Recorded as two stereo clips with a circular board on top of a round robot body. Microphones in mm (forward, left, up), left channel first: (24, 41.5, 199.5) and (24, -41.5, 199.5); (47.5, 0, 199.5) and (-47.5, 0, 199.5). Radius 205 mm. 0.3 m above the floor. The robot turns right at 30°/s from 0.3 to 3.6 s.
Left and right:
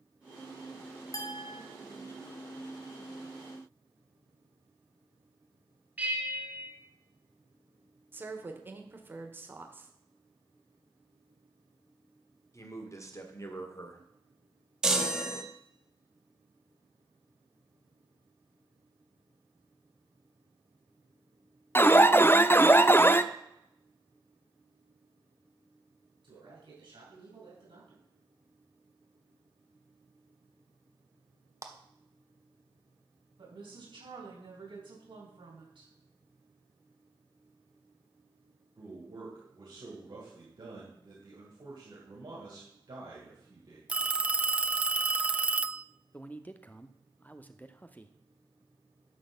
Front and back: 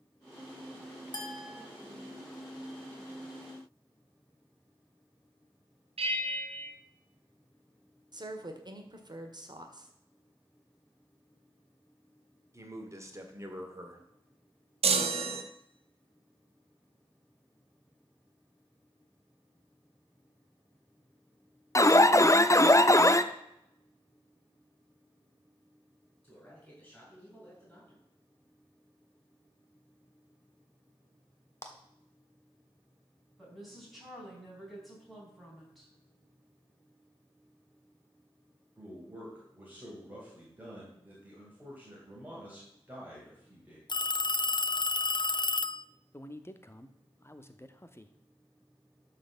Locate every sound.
1.1 s a clink: 45° left, 1.6 m; by 1.6 s 55° left, 1.6 m
6.0 s a bell: 160° right, 2 m
8.1 s a woman speaking: 150° right, 1.7 m
12.5 s a man speaking: 130° left, 2.0 m
14.8 s a chime: 170° right, 0.8 m
21.8 s an alarm: 40° left, 0.7 m
26.2 s a man speaking: 80° right, 5.5 m
31.6 s a clap: 55° right, 1.6 m
33.4 s a woman speaking: 90° right, 4 m
38.8 s a man speaking: 110° right, 3 m
43.9 s a phone ringing: 15° right, 0.5 m
46.1 s a man speaking: 40° left, 1.0 m